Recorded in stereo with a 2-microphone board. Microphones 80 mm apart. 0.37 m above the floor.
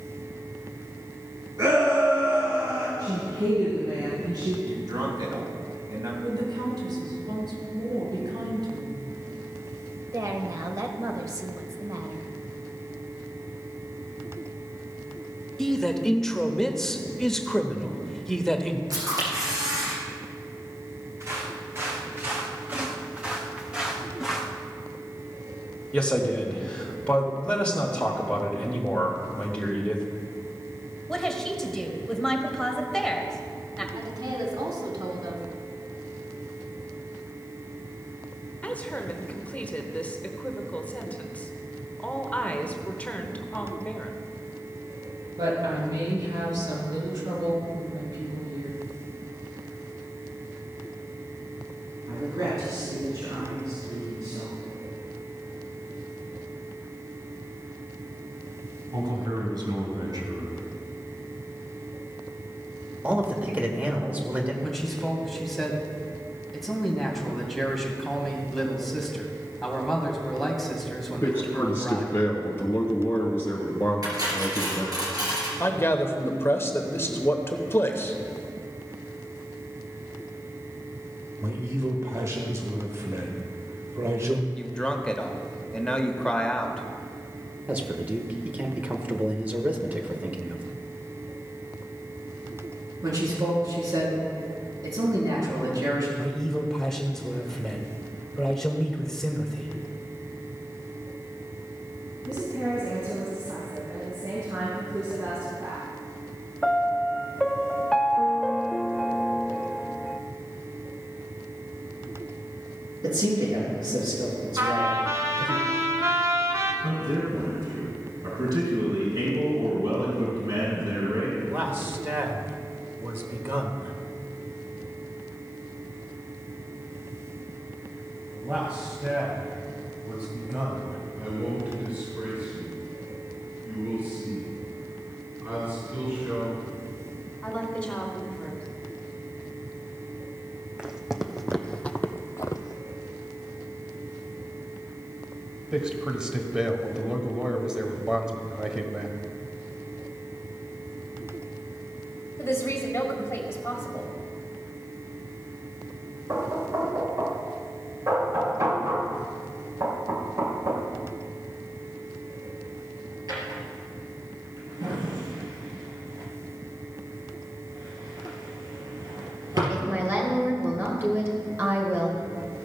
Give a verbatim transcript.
She hated the man, and she drunk it up. But the Countess was once more be kind to him. There now, let Mother see what's the matter. He that intromits is criminal. He that in... Yes, I did. But let us not talk about it anymore, my dear Edith. What has she to do with my papa's affairs? And the tale is also told of. As Hermann completed this equivocal sentence, all eyes were turned upon the Baron. But I may have some little trouble with my people here. I regret to see that your eyes leave so. Uncle Harry was no adventurer. All of the picketed animals, well, they did when she spoke, she said, "It's only natural that Jerry should call me little sister. Our mothers were like sisters when they were to stick bail, but the lawyer was there with Barb. I gather from the press that this is what took place. My evil passions will have fled, for I shall... You've drunk it all, and now you cry out. As for the Duke, he can't be comfortable in his arithmetic for thinking of them. When she spoke, she said, "It's only natural that Jerry should..." My evil passions will have fled, for I shall meet with sympathy. Missus Perry's answer was decisive, and at the same time conclusive as to fact. It seemed to him, said Stillman's way, what their point of view, a particularly able or well-equipped man of their rank. Last stab was begun. The last stab was begun. I won't disgrace you. You will see. I'll still show. I like the child in front. Fixed pretty stiff bail, but the local lawyer was there with the bondsman when I came back. For this reason, no complaint was possible. If my landlord will not do it, I will.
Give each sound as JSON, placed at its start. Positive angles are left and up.
{"t": 1.6, "sound": "a shout", "side_deg": -50, "distance_m": 3.5}
{"t": 3.0, "sound": "a woman speaking", "side_deg": -65, "distance_m": 4.5}
{"t": 4.6, "sound": "a man speaking", "side_deg": -60, "distance_m": 3.0}
{"t": 6.2, "sound": "a woman speaking", "side_deg": -75, "distance_m": 4.0}
{"t": 10.1, "sound": "a woman speaking", "side_deg": -45, "distance_m": 1.2}
{"t": 15.6, "sound": "a man speaking", "side_deg": 5, "distance_m": 0.9}
{"t": 18.9, "sound": "a camera shutter", "side_deg": -50, "distance_m": 4.0}
{"t": 21.2, "sound": "footsteps", "side_deg": -40, "distance_m": 4.0}
{"t": 25.9, "sound": "a man speaking", "side_deg": 20, "distance_m": 1.3}
{"t": 31.1, "sound": "a woman speaking", "side_deg": 5, "distance_m": 1.5}
{"t": 34.0, "sound": "a woman speaking", "side_deg": -65, "distance_m": 2.5}
{"t": 38.6, "sound": "a woman speaking", "side_deg": 20, "distance_m": 0.9}
{"t": 45.4, "sound": "a woman speaking", "side_deg": -65, "distance_m": 4.5}
{"t": 52.1, "sound": "a man speaking", "side_deg": -75, "distance_m": 3.5}
{"t": 58.9, "sound": "a man speaking", "side_deg": -65, "distance_m": 3.5}
{"t": 63.0, "sound": "a man speaking", "side_deg": -20, "distance_m": 1.5}
{"t": 64.6, "sound": "a man speaking", "side_deg": 0, "distance_m": 2.5}
{"t": 71.2, "sound": "a man speaking", "side_deg": 30, "distance_m": 1.3}
{"t": 74.0, "sound": "cutlery clinking", "side_deg": -60, "distance_m": 3.5}
{"t": 75.6, "sound": "a man speaking", "side_deg": 35, "distance_m": 1.0}
{"t": 81.4, "sound": "a man speaking", "side_deg": -40, "distance_m": 1.3}
{"t": 84.5, "sound": "a man speaking", "side_deg": 15, "distance_m": 1.0}
{"t": 87.7, "sound": "a man speaking", "side_deg": -20, "distance_m": 1.0}
{"t": 93.0, "sound": "a man speaking", "side_deg": -50, "distance_m": 5.0}
{"t": 96.2, "sound": "a man speaking", "side_deg": 5, "distance_m": 1.5}
{"t": 102.2, "sound": "a woman speaking", "side_deg": -60, "distance_m": 4.0}
{"t": 106.6, "sound": "a piano", "side_deg": 10, "distance_m": 0.5}
{"t": 113.0, "sound": "a man speaking", "side_deg": -70, "distance_m": 5.0}
{"t": 114.6, "sound": "a trumpet", "side_deg": -45, "distance_m": 1.6}
{"t": 116.8, "sound": "a man speaking", "side_deg": -60, "distance_m": 3.0}
{"t": 121.4, "sound": "a man speaking", "side_deg": -30, "distance_m": 1.3}
{"t": 128.3, "sound": "a man speaking", "side_deg": -25, "distance_m": 2.0}
{"t": 131.2, "sound": "a man speaking", "side_deg": -25, "distance_m": 4.0}
{"t": 137.4, "sound": "a woman speaking", "side_deg": 15, "distance_m": 2.5}
{"t": 140.8, "sound": "footsteps", "side_deg": -15, "distance_m": 0.9}
{"t": 145.7, "sound": "a man speaking", "side_deg": -10, "distance_m": 1.3}
{"t": 152.4, "sound": "a woman speaking", "side_deg": 35, "distance_m": 1.9}
{"t": 156.3, "sound": "knocking", "side_deg": -40, "distance_m": 1.3}
{"t": 163.3, "sound": "a drawer", "side_deg": -60, "distance_m": 3.0}
{"t": 169.7, "sound": "a woman speaking", "side_deg": -30, "distance_m": 1.7}